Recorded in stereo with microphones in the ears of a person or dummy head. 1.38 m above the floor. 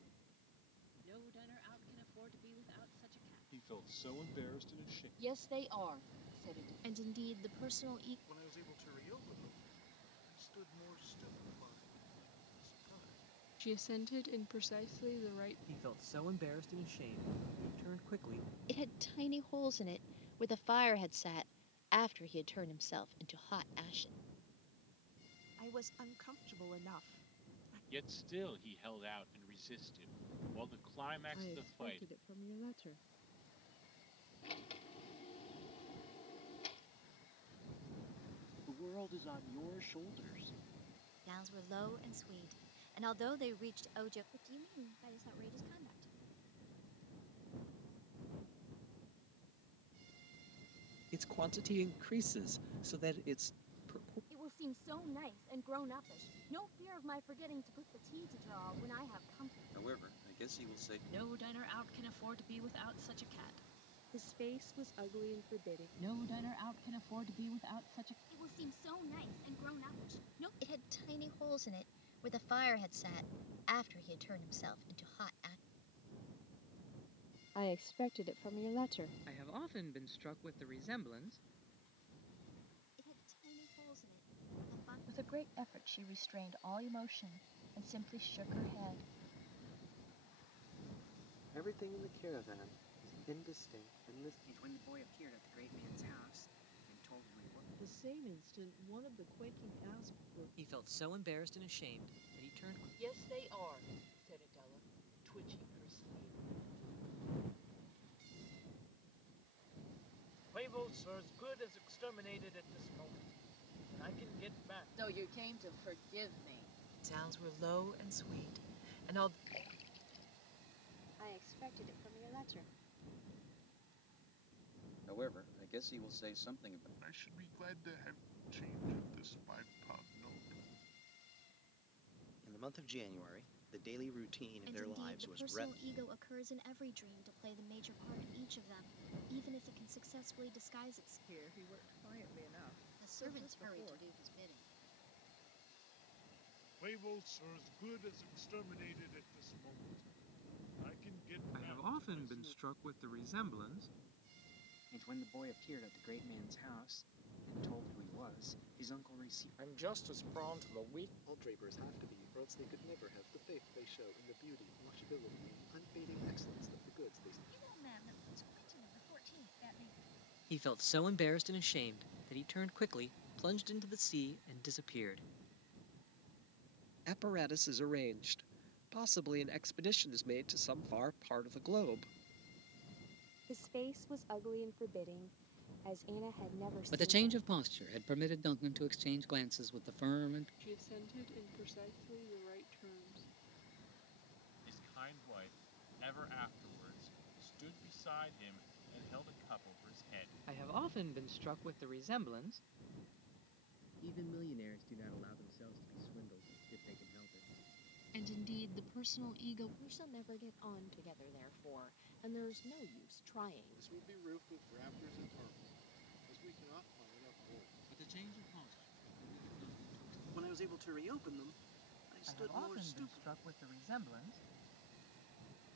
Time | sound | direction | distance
1.0 | a woman speaking | 60° right (ahead or behind) | ?
3.5 | a man speaking | 25° left (ahead or behind) | ?
5.2 | a woman speaking | 30° right (ahead or behind) | ?
6.8 | a woman speaking | 50° right (ahead or behind) | ?
8.3 | a man speaking | 75° left (ahead or behind) | ?
13.6 | a woman speaking | 70° left (ahead or behind) | ?
15.7 | a man speaking | 75° right (ahead or behind) | ?
18.7 | a woman speaking | 35° left (ahead or behind) | ?
25.6 | a woman speaking | 85° right | ?
27.9 | a man speaking | centre (ahead or behind) | ?
31.3 | a woman speaking | 35° left (ahead or behind) | ?
34.4 | a sliding door | 35° left (ahead or behind) | ?
38.7 | a man speaking | 10° left (ahead or behind) | ?
41.3 | a woman speaking | 50° right (ahead or behind) | ?
44.3 | a woman speaking | 90° right | ?
51.1 | a man speaking | 40° right (ahead or behind) | ?
54.3 | a woman speaking | 10° right (ahead or behind) | ?
59.7 | a man speaking | 65° left (ahead or behind) | ?
61.1 | a woman speaking | 90° right | ?
64.1 | a woman speaking | 55° right (ahead or behind) | ?
66.0 | a woman speaking | 20° right (ahead or behind) | ?
68.3 | a woman speaking | 90° left | ?
70.6 | a woman speaking | 60° left (ahead or behind) | ?
77.5 | a woman speaking | 25° left (ahead or behind) | ?
79.3 | a man speaking | centre (ahead or behind) | ?
83.0 | a woman speaking | 85° left | ?
85.1 | a woman speaking | 20° right (ahead or behind) | ?
91.5 | a man speaking | 15° left (ahead or behind) | ?
94.5 | a man speaking | 60° left (ahead or behind) | ?
97.7 | a woman speaking | 45° right (ahead or behind) | ?
100.6 | a man speaking | 75° right (ahead or behind) | ?
103.0 | a woman speaking | 5° right (ahead or behind) | ?
110.4 | a man speaking | 5° left (ahead or behind) | ?
115.0 | a woman speaking | 20° right (ahead or behind) | ?
117.0 | a woman speaking | 60° right (ahead or behind) | ?
119.5 | a splash | 30° left (ahead or behind) | ?
121.2 | a woman speaking | 15° right (ahead or behind) | ?
125.1 | a man speaking | 20° left (ahead or behind) | ?
127.0 | a man speaking | 50° right (ahead or behind) | ?
132.4 | a man speaking | centre (ahead or behind) | ?
134.7 | a woman speaking | 50° right (ahead or behind) | ?
141.3 | a woman speaking | 15° right (ahead or behind) | ?
143.0 | a woman speaking | 80° right | ?
146.8 | a man speaking | 50° left (ahead or behind) | ?
151.5 | a man speaking | 55° right (ahead or behind) | ?
154.9 | a man speaking | 25° left (ahead or behind) | ?
159.6 | a man speaking | 20° right (ahead or behind) | ?
161.3 | a man speaking | 75° left (ahead or behind) | ?
167.5 | a woman speaking | 60° left (ahead or behind) | ?
170.5 | a man speaking | 65° left (ahead or behind) | ?
177.1 | a man speaking | 55° right (ahead or behind) | ?
183.5 | a woman speaking | 15° right (ahead or behind) | ?
186.9 | a man speaking | 45° right (ahead or behind) | ?
190.6 | a woman speaking | 45° left (ahead or behind) | ?
194.7 | a man speaking | 75° left (ahead or behind) | ?
200.5 | a man speaking | 45° right (ahead or behind) | ?
204.0 | a man speaking | 50° left (ahead or behind) | ?
208.1 | a woman speaking | 45° left (ahead or behind) | ?
209.8 | a woman speaking | 35° left (ahead or behind) | ?
213.8 | a man speaking | 60° right (ahead or behind) | ?
217.9 | a man speaking | 40° left (ahead or behind) | ?
220.3 | a man speaking | 75° right (ahead or behind) | ?
222.3 | a man speaking | 90° right | ?